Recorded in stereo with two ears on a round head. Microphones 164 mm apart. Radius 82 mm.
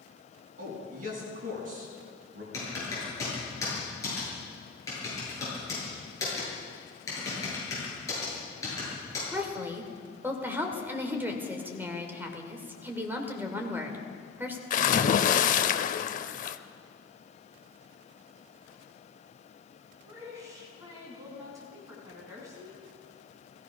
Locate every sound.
0.6 s a man speaking: 50° right (ahead or behind), 5 m
2.5 s typing on a keyboard: 15° left (ahead or behind), 8.5 m
9.3 s a woman speaking: 10° right (ahead or behind), 1.9 m
14.7 s a splash: 45° left (ahead or behind), 0.6 m
20.0 s a woman speaking: 20° right (ahead or behind), 5 m